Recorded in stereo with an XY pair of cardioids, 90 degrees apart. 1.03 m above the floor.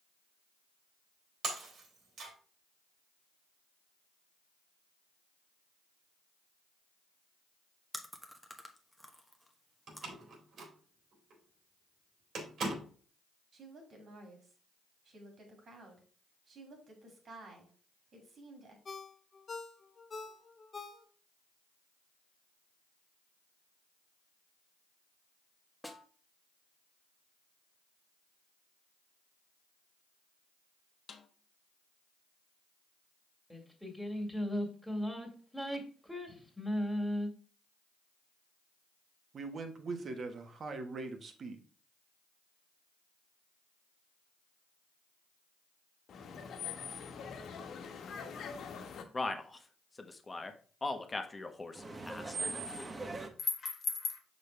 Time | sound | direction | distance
1.4 | breaking glass | 65° right | 2.5 m
7.9 | chewing | 5° right | 1.1 m
9.9 | a door slam | 70° right | 2.5 m
13.5 | a woman speaking | 60° right | 2.5 m
18.9 | a ringtone | 40° left | 1.6 m
25.8 | a snare drum | 5° left | 1.1 m
31.1 | a snare drum | 50° left | 1.1 m
33.5 | singing | 5° right | 2 m
39.3 | a man speaking | 55° right | 1.3 m
46.1 | laughter | 70° left | 1.4 m
49.1 | a man speaking | 20° left | 1.1 m
51.8 | laughter | 35° right | 1.5 m
53.4 | a rattle | 50° left | 1.6 m